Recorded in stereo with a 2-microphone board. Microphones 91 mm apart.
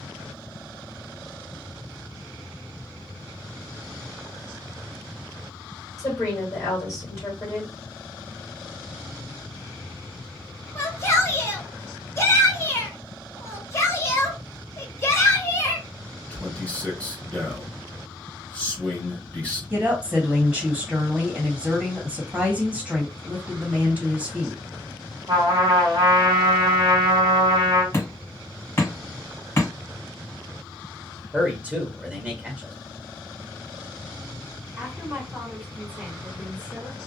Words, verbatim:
Sabrina, the eldest, interpreted. I'll tell you! Get out here! I'll tell you! Get out here! twenty-six down. Swing decent. Get up, said Ling Chu sternly, and exerting a surprising strength, lifted the man to his feet. Hurry, too, or they may catch us. After my father's consent had been so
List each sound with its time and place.
6.0 s a woman speaking: 35° left (ahead or behind), 1.6 m
10.8 s a shout: 30° left (ahead or behind), 1.2 m
16.3 s a man speaking: 15° left (ahead or behind), 1.4 m
19.7 s a woman speaking: 15° right (ahead or behind), 1.3 m
25.3 s a trumpet: 55° right (ahead or behind), 1.3 m
27.9 s hammering: 30° left (ahead or behind), 1.7 m
31.3 s a man speaking: 10° right (ahead or behind), 0.9 m
34.8 s a woman speaking: 20° right (ahead or behind), 1.1 m